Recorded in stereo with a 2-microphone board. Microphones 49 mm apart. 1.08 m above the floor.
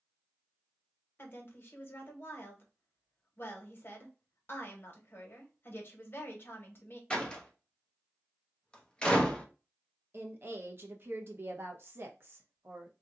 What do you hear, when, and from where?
1.2 s a woman speaking: 45° left (ahead or behind), 1.5 m
7.1 s a door slam: 20° left (ahead or behind), 0.9 m
10.1 s a woman speaking: 50° right (ahead or behind), 1.2 m